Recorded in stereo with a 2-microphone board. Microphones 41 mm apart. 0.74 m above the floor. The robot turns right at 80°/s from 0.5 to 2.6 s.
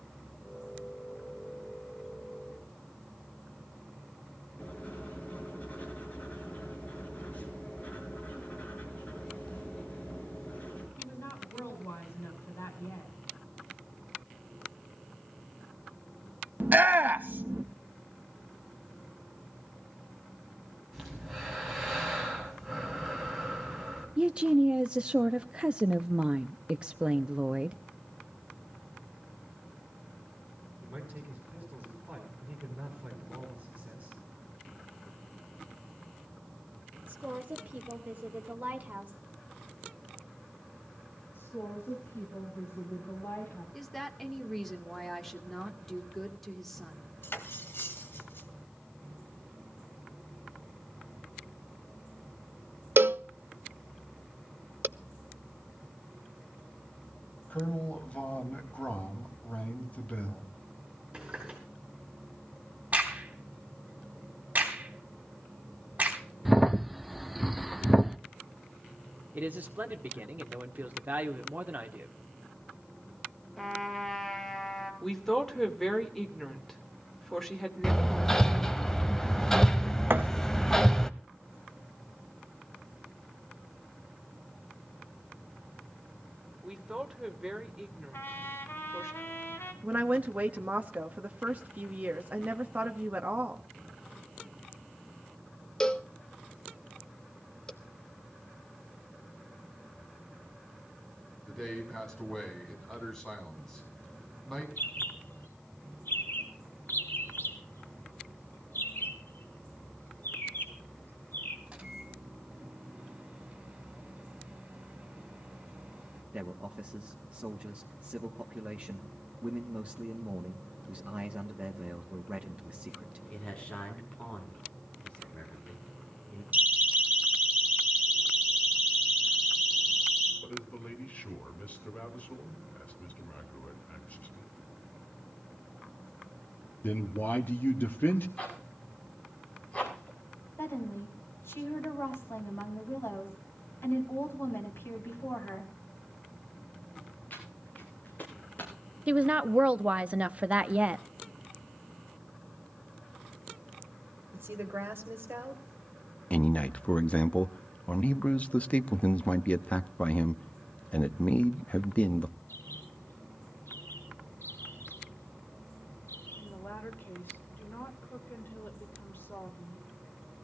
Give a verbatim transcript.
Ass! Eugenia is a sort of cousin of mine, explained Lloyd. He might take his pistols and fight, but he could not fight them all with success. Scores of people visited the lighthouse. Scores of people visited the lighthouse. Is that any reason why I should not do good to his son? Colonel von Grom rang the bell. It is a splendid beginning, and no one feels the value of it more than I do. We thought her very ignorant, for she had never heard. We thought her very ignorant, for she... When I went away to Moscow for the first few years, I never thought of you at all. The day passed away in utter silence. Night... There were officers, soldiers, civil population, women mostly in mourning, whose eyes under their veils were reddened with secret tears. It has shined upon me, he said reverently. In... What is the lady sure, Mister Vavasor? Asked Mister Margaret anxiously. Then why do you defend... Suddenly, she heard a rustling among the willows, and an old woman appeared before her. He was not world-wise enough for that yet. See the grass, Miss Stout? Any night, for example, our neighbors, the Stapletons, might be attacked by him, and it may have been the... In the latter case, do not cook until it becomes soggy.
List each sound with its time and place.
4.6 s writing: 40° left (ahead or behind), 5 m
11.0 s a woman speaking: 80° left, 8.5 m
16.6 s a shout: 45° right (ahead or behind), 0.9 m
20.9 s breathing: 5° right (ahead or behind), 6.5 m
24.2 s a woman speaking: 25° right (ahead or behind), 0.6 m
30.8 s a man speaking: 30° right (ahead or behind), 5.5 m
37.1 s a woman speaking: 40° right (ahead or behind), 3 m
41.3 s a woman speaking: 65° left (ahead or behind), 5 m
43.7 s a woman speaking: 5° left (ahead or behind), 2.5 m
47.2 s cutlery clinking: 65° left (ahead or behind), 2 m
53.0 s a cowbell: 65° right (ahead or behind), 0.5 m
57.5 s a man speaking: 35° left (ahead or behind), 3.5 m
61.1 s a running tap: 25° right (ahead or behind), 7 m
62.9 s a crack: 40° right (ahead or behind), 3.5 m
66.5 s a crack: 5° right (ahead or behind), 0.7 m
69.3 s a man speaking: 45° right (ahead or behind), 1.8 m
73.6 s a trumpet: 5° left (ahead or behind), 2.5 m
75.0 s a woman speaking: 5° left (ahead or behind), 3 m
77.8 s hammering: 10° left (ahead or behind), 0.9 m
80.1 s a thud: 55° right (ahead or behind), 1.0 m
86.6 s a woman speaking: 15° right (ahead or behind), 2.5 m
88.1 s a trumpet: 70° left (ahead or behind), 3 m
89.8 s a woman speaking: 40° right (ahead or behind), 1.1 m
95.8 s a cowbell: 20° left (ahead or behind), 1.0 m
101.5 s a man speaking: 10° left (ahead or behind), 6.5 m
104.8 s a bird: 65° left (ahead or behind), 3 m
111.7 s a microwave: 25° right (ahead or behind), 4 m
116.3 s a man speaking: 30° right (ahead or behind), 1.7 m
123.3 s a man speaking: 25° left (ahead or behind), 6 m
126.5 s a siren: 40° right (ahead or behind), 5 m; by 130.3 s 10° right (ahead or behind), 9 m
130.4 s a man speaking: 35° left (ahead or behind), 3 m
136.8 s a man speaking: 55° left (ahead or behind), 1.3 m
138.4 s a zipper: 30° left (ahead or behind), 6.5 m
140.6 s a woman speaking: 75° left (ahead or behind), 5.5 m
147.3 s footsteps: 45° left (ahead or behind), 9.5 m
149.1 s a woman speaking: 35° right (ahead or behind), 0.6 m
154.3 s a woman speaking: 70° right (ahead or behind), 2 m
156.3 s a man speaking: 30° left (ahead or behind), 0.7 m
162.5 s a bird: 80° left, 4 m
166.4 s a woman speaking: 55° left (ahead or behind), 2.5 m